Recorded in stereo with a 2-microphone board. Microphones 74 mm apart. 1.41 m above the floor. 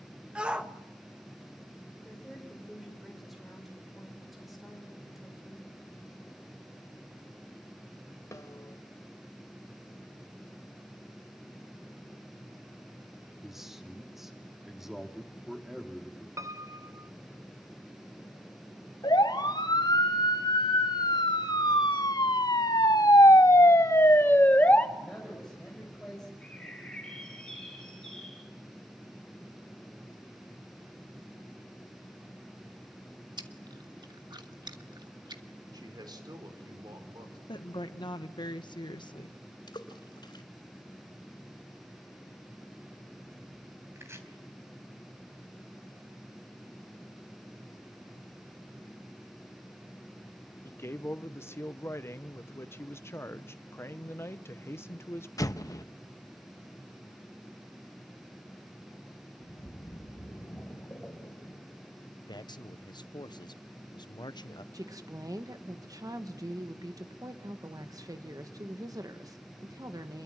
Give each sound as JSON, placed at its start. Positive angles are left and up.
{"t": 0.3, "sound": "a shout", "side_deg": -15, "distance_m": 1.9}
{"t": 2.0, "sound": "a woman speaking", "side_deg": -5, "distance_m": 5.5}
{"t": 8.3, "sound": "a snare drum", "side_deg": 45, "distance_m": 1.9}
{"t": 13.4, "sound": "a man speaking", "side_deg": -5, "distance_m": 3.0}
{"t": 16.4, "sound": "a piano", "side_deg": -40, "distance_m": 0.8}
{"t": 19.0, "sound": "a siren", "side_deg": 70, "distance_m": 3.0}
{"t": 25.0, "sound": "a man speaking", "side_deg": 5, "distance_m": 6.0}
{"t": 26.4, "sound": "a bird", "side_deg": 5, "distance_m": 6.0}
{"t": 33.4, "sound": "chewing", "side_deg": -75, "distance_m": 1.9}
{"t": 35.7, "sound": "a man speaking", "side_deg": -65, "distance_m": 4.5}
{"t": 37.5, "sound": "a woman speaking", "side_deg": 80, "distance_m": 1.5}
{"t": 39.7, "sound": "a splash", "side_deg": 85, "distance_m": 3.5}
{"t": 44.0, "sound": "chopping", "side_deg": -35, "distance_m": 3.5}
{"t": 50.6, "sound": "a man speaking", "side_deg": 35, "distance_m": 0.9}
{"t": 55.4, "sound": "an explosion", "side_deg": 45, "distance_m": 0.8}
{"t": 59.4, "sound": "a splash", "side_deg": 10, "distance_m": 5.5}
{"t": 62.3, "sound": "a man speaking", "side_deg": 70, "distance_m": 0.9}
{"t": 64.7, "sound": "a woman speaking", "side_deg": -55, "distance_m": 1.6}